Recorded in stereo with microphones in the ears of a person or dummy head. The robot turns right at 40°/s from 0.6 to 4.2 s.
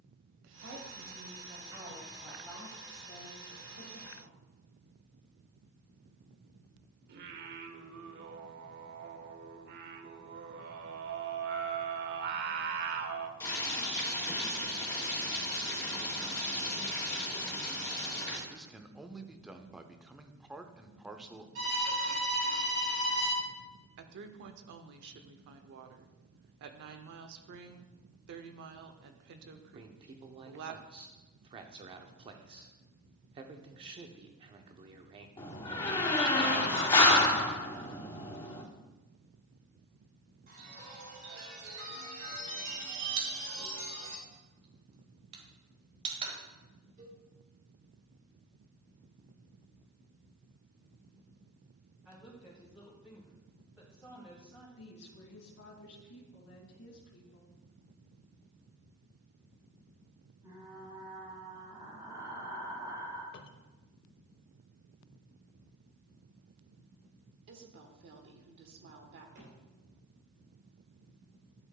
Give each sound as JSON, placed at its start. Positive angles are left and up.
{"t": 0.4, "sound": "a woman speaking", "azimuth_deg": -70, "distance_m": 1.2}
{"t": 7.1, "sound": "singing", "side_deg": -55, "distance_m": 0.8}
{"t": 13.4, "sound": "boiling", "side_deg": 15, "distance_m": 3.5}
{"t": 18.5, "sound": "a man speaking", "side_deg": -5, "distance_m": 0.5}
{"t": 21.6, "sound": "a violin", "side_deg": -70, "distance_m": 4.0}
{"t": 24.0, "sound": "a woman speaking", "side_deg": -55, "distance_m": 0.7}
{"t": 29.7, "sound": "a man speaking", "side_deg": -25, "distance_m": 0.5}
{"t": 35.4, "sound": "a door slam", "side_deg": 30, "distance_m": 0.9}
{"t": 40.5, "sound": "a chime", "side_deg": -55, "distance_m": 3.0}
{"t": 43.2, "sound": "a pop", "side_deg": -30, "distance_m": 1.6}
{"t": 47.0, "sound": "a cowbell", "side_deg": -35, "distance_m": 1.5}
{"t": 52.0, "sound": "a woman speaking", "side_deg": 0, "distance_m": 2.5}
{"t": 54.8, "sound": "a woman speaking", "side_deg": 65, "distance_m": 1.9}
{"t": 60.4, "sound": "frying", "side_deg": -15, "distance_m": 3.0}
{"t": 63.3, "sound": "a cupboard door", "side_deg": 60, "distance_m": 0.7}
{"t": 67.5, "sound": "a woman speaking", "side_deg": -55, "distance_m": 1.1}
{"t": 69.3, "sound": "a thud", "side_deg": -55, "distance_m": 3.0}